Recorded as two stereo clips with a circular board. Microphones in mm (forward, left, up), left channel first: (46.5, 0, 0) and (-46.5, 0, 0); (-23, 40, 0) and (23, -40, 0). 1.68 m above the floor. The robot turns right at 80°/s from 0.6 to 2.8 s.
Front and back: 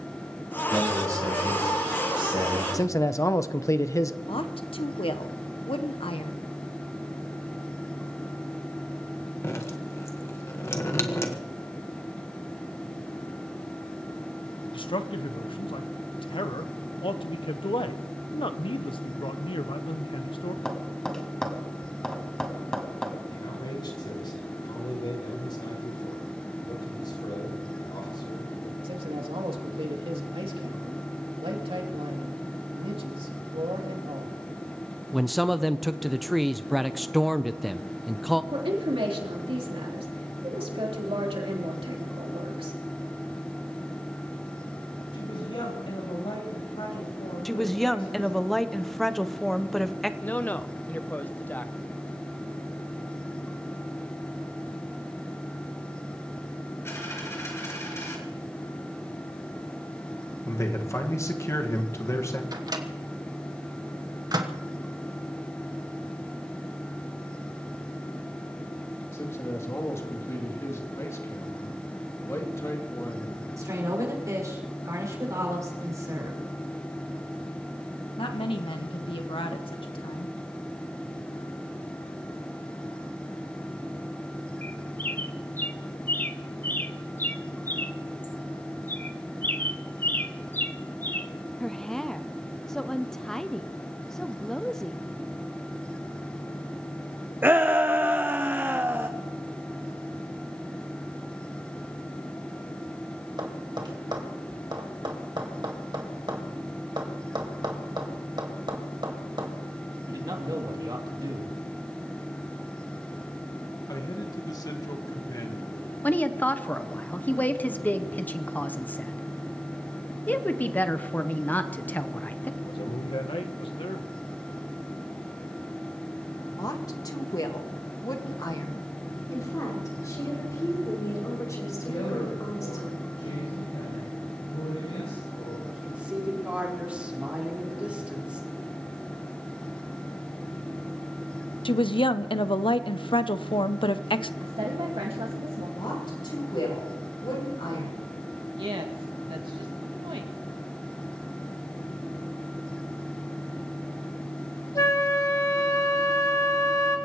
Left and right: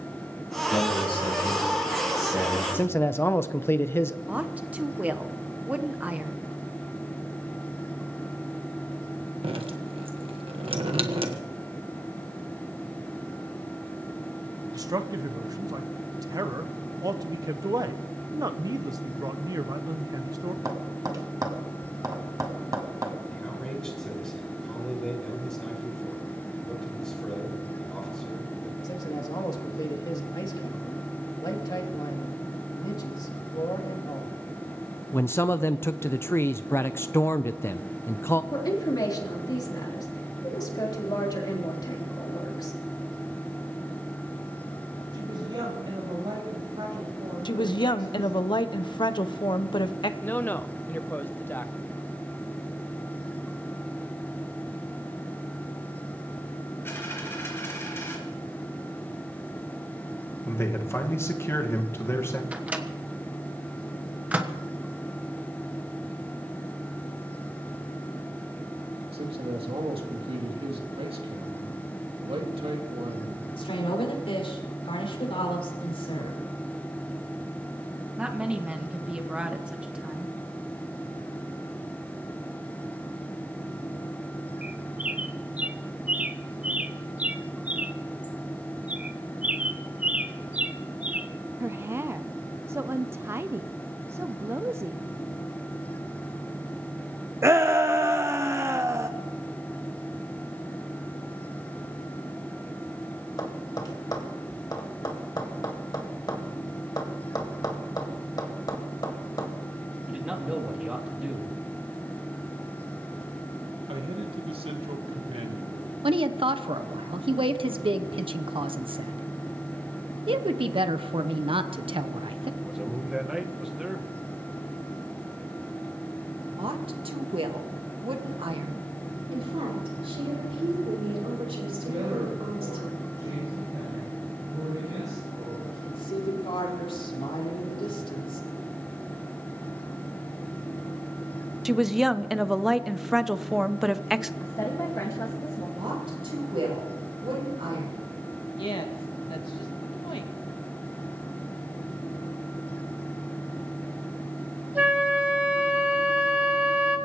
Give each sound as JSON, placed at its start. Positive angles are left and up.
{"t": 0.7, "sound": "a man speaking", "azimuth_deg": 95, "distance_m": 8.5}
{"t": 2.7, "sound": "a man speaking", "azimuth_deg": 50, "distance_m": 0.7}
{"t": 4.3, "sound": "a woman speaking", "azimuth_deg": 15, "distance_m": 1.1}
{"t": 9.4, "sound": "dripping", "azimuth_deg": -60, "distance_m": 1.4}
{"t": 14.7, "sound": "a man speaking", "azimuth_deg": -15, "distance_m": 0.9}
{"t": 20.6, "sound": "tapping", "azimuth_deg": -80, "distance_m": 1.9}
{"t": 23.3, "sound": "a man speaking", "azimuth_deg": 40, "distance_m": 5.5}
{"t": 28.8, "sound": "a man speaking", "azimuth_deg": 165, "distance_m": 3.0}
{"t": 35.1, "sound": "a man speaking", "azimuth_deg": 90, "distance_m": 0.5}
{"t": 38.5, "sound": "a woman speaking", "azimuth_deg": 165, "distance_m": 4.0}
{"t": 45.1, "sound": "a woman speaking", "azimuth_deg": -25, "distance_m": 9.5}
{"t": 47.5, "sound": "a woman speaking", "azimuth_deg": 85, "distance_m": 0.8}
{"t": 50.2, "sound": "a woman speaking", "azimuth_deg": 60, "distance_m": 0.7}
{"t": 56.9, "sound": "a dropped coin", "azimuth_deg": 60, "distance_m": 4.0}
{"t": 60.5, "sound": "a man speaking", "azimuth_deg": 60, "distance_m": 1.8}
{"t": 62.5, "sound": "a microwave", "azimuth_deg": -135, "distance_m": 1.2}
{"t": 69.1, "sound": "a man speaking", "azimuth_deg": -60, "distance_m": 3.0}
{"t": 73.6, "sound": "a woman speaking", "azimuth_deg": 125, "distance_m": 6.0}
{"t": 78.2, "sound": "a woman speaking", "azimuth_deg": 20, "distance_m": 1.9}
{"t": 84.6, "sound": "a bird", "azimuth_deg": -10, "distance_m": 0.7}
{"t": 91.6, "sound": "a woman speaking", "azimuth_deg": -75, "distance_m": 0.5}
{"t": 97.4, "sound": "a shout", "azimuth_deg": -115, "distance_m": 0.7}
{"t": 103.4, "sound": "tapping", "azimuth_deg": 155, "distance_m": 2.5}
{"t": 110.1, "sound": "a man speaking", "azimuth_deg": -140, "distance_m": 3.0}
{"t": 113.9, "sound": "a man speaking", "azimuth_deg": -50, "distance_m": 1.8}
{"t": 116.0, "sound": "a woman speaking", "azimuth_deg": -70, "distance_m": 1.0}
{"t": 122.6, "sound": "a man speaking", "azimuth_deg": 25, "distance_m": 1.5}
{"t": 126.6, "sound": "a woman speaking", "azimuth_deg": -45, "distance_m": 1.7}
{"t": 129.3, "sound": "a woman speaking", "azimuth_deg": -55, "distance_m": 6.0}
{"t": 131.8, "sound": "a man speaking", "azimuth_deg": -10, "distance_m": 8.5}
{"t": 135.7, "sound": "a woman speaking", "azimuth_deg": 105, "distance_m": 4.5}
{"t": 141.7, "sound": "a woman speaking", "azimuth_deg": 25, "distance_m": 0.6}
{"t": 144.4, "sound": "a woman speaking", "azimuth_deg": 175, "distance_m": 1.9}
{"t": 145.8, "sound": "a woman speaking", "azimuth_deg": -35, "distance_m": 8.5}
{"t": 148.6, "sound": "a woman speaking", "azimuth_deg": 150, "distance_m": 2.0}
{"t": 154.8, "sound": "a flute", "azimuth_deg": 5, "distance_m": 1.8}